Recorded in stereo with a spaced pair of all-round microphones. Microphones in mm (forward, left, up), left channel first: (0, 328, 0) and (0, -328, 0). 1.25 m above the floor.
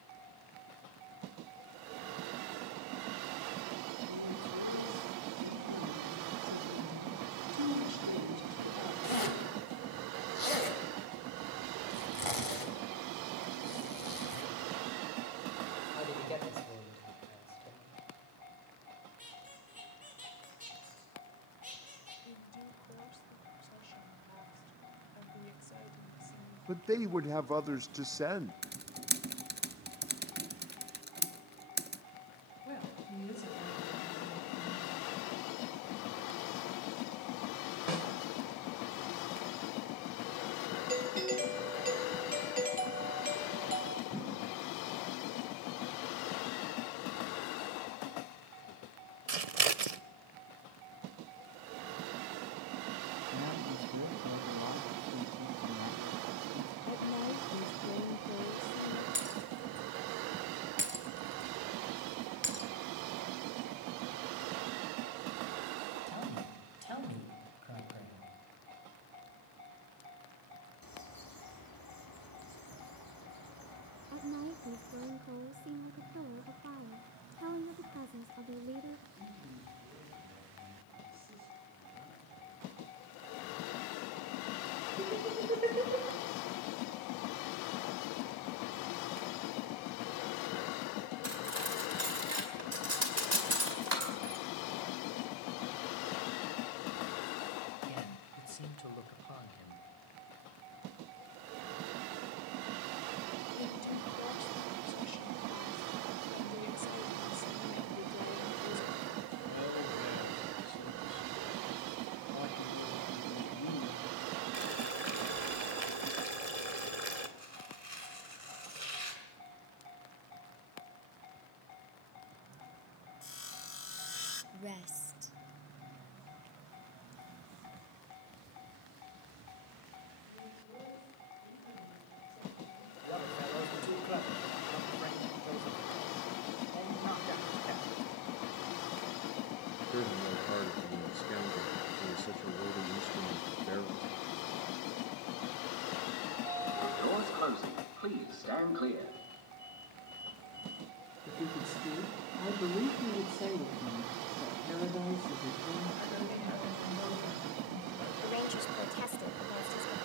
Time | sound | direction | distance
4.1 | a woman speaking | 40° right (ahead or behind) | 4 m
9.0 | a zipper | 50° left (ahead or behind) | 4.5 m
15.9 | a man speaking | 10° left (ahead or behind) | 6 m
19.2 | a squeak | 10° right (ahead or behind) | 5.5 m
22.2 | a woman speaking | 75° left (ahead or behind) | 2.5 m
26.7 | a man speaking | 5° right (ahead or behind) | 0.7 m
28.6 | typing on a keyboard | 15° right (ahead or behind) | 0.5 m
32.6 | a woman speaking | 15° left (ahead or behind) | 8 m
37.9 | a snare drum | 65° right (ahead or behind) | 2.5 m
40.9 | a doorbell | 10° right (ahead or behind) | 3 m
44.1 | a whoosh | 5° right (ahead or behind) | 5.5 m
49.3 | scissors | 65° right (ahead or behind) | 0.9 m
53.3 | a man speaking | 30° right (ahead or behind) | 1.4 m
56.9 | a woman speaking | 75° left (ahead or behind) | 0.8 m
59.1 | breaking glass | 15° right (ahead or behind) | 2.5 m
66.1 | a man speaking | 40° right (ahead or behind) | 5.5 m
70.8 | a bird | 30° left (ahead or behind) | 4.5 m
74.1 | a woman speaking | 25° right (ahead or behind) | 0.7 m
79.2 | a man speaking | 20° right (ahead or behind) | 9.5 m
85.0 | laughter | 10° right (ahead or behind) | 5.5 m
91.2 | cutlery clinking | 85° right | 4.5 m
97.9 | a man speaking | 65° left (ahead or behind) | 1.4 m
103.6 | a woman speaking | 85° left | 3 m
109.5 | a man speaking | 40° left (ahead or behind) | 2.5 m
114.5 | boiling | 65° right (ahead or behind) | 2.5 m
117.4 | tearing paper | 55° right (ahead or behind) | 5 m
123.2 | sawing | 20° left (ahead or behind) | 0.5 m
124.5 | a woman speaking | 10° right (ahead or behind) | 0.6 m
130.3 | a woman speaking | 80° right | 10 m
133.0 | a man speaking | 65° left (ahead or behind) | 4.5 m
139.9 | a man speaking | 15° left (ahead or behind) | 1.0 m
146.3 | a sliding door | 50° right (ahead or behind) | 1.8 m
151.3 | a woman speaking | centre (ahead or behind) | 2.5 m
156.0 | a woman speaking | 85° right | 8 m
158.2 | a woman speaking | 75° left (ahead or behind) | 1.1 m